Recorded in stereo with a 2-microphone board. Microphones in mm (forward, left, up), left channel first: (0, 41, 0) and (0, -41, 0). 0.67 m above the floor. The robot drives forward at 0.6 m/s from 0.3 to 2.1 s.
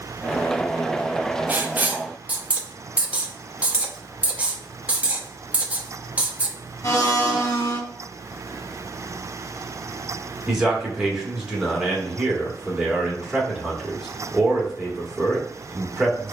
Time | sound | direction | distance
1.5 | writing | 20° right (ahead or behind) | 0.6 m
6.8 | a blender | 40° left (ahead or behind) | 1.5 m
10.5 | a man speaking | 10° right (ahead or behind) | 1.7 m